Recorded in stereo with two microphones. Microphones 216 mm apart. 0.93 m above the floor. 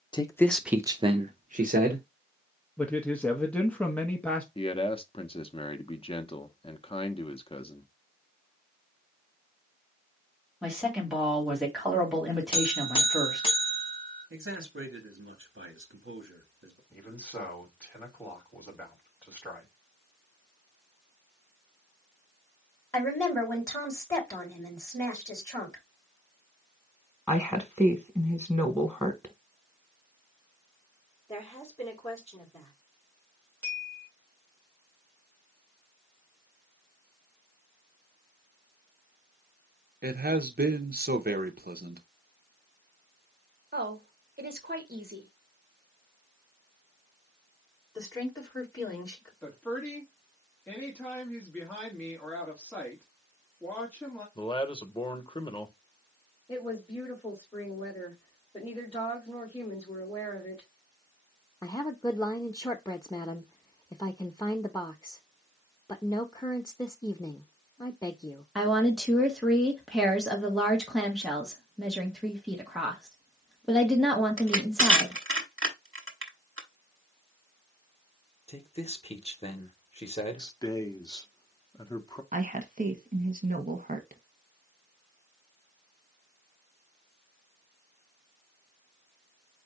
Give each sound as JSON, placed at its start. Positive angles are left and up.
{"t": 0.1, "sound": "a man speaking", "side_deg": 20, "distance_m": 0.7}
{"t": 2.8, "sound": "a man speaking", "side_deg": 5, "distance_m": 0.9}
{"t": 4.5, "sound": "a man speaking", "side_deg": 25, "distance_m": 0.7}
{"t": 10.6, "sound": "a man speaking", "side_deg": -5, "distance_m": 2.5}
{"t": 12.5, "sound": "a buzzer", "side_deg": 25, "distance_m": 1.2}
{"t": 14.3, "sound": "a man speaking", "side_deg": -70, "distance_m": 1.3}
{"t": 16.9, "sound": "a man speaking", "side_deg": 5, "distance_m": 3.0}
{"t": 22.9, "sound": "a woman speaking", "side_deg": 15, "distance_m": 3.5}
{"t": 27.3, "sound": "a woman speaking", "side_deg": 5, "distance_m": 1.1}
{"t": 31.3, "sound": "a woman speaking", "side_deg": 25, "distance_m": 3.0}
{"t": 33.6, "sound": "a bell", "side_deg": 5, "distance_m": 2.5}
{"t": 40.0, "sound": "a man speaking", "side_deg": -45, "distance_m": 0.8}
{"t": 43.7, "sound": "a woman speaking", "side_deg": -45, "distance_m": 1.3}
{"t": 48.0, "sound": "a woman speaking", "side_deg": 15, "distance_m": 3.0}
{"t": 49.4, "sound": "a woman speaking", "side_deg": 5, "distance_m": 2.0}
{"t": 54.4, "sound": "a man speaking", "side_deg": 25, "distance_m": 0.8}
{"t": 56.5, "sound": "a woman speaking", "side_deg": 25, "distance_m": 2.5}
{"t": 61.6, "sound": "a woman speaking", "side_deg": 15, "distance_m": 0.5}
{"t": 68.5, "sound": "a woman speaking", "side_deg": 0, "distance_m": 1.2}
{"t": 74.4, "sound": "crushing", "side_deg": -75, "distance_m": 1.2}
{"t": 78.5, "sound": "a man speaking", "side_deg": 30, "distance_m": 1.0}
{"t": 80.4, "sound": "a man speaking", "side_deg": 20, "distance_m": 0.8}
{"t": 82.3, "sound": "a woman speaking", "side_deg": -40, "distance_m": 1.1}